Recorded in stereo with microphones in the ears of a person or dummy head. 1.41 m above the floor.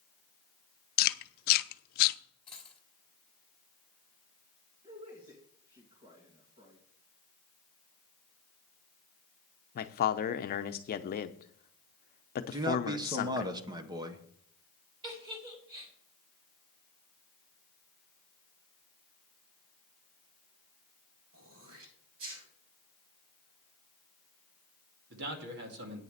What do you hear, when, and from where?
1.0 s chewing: 55° left (ahead or behind), 0.7 m
2.5 s a dropped coin: 5° left (ahead or behind), 4 m
4.8 s a man speaking: 35° right (ahead or behind), 2.5 m
9.8 s a man speaking: 45° left (ahead or behind), 0.7 m
12.5 s a man speaking: 25° right (ahead or behind), 1.2 m
15.0 s a giggle: 25° right (ahead or behind), 3 m
21.3 s throat clearing: 80° right, 7 m
25.1 s a man speaking: 65° right (ahead or behind), 2.5 m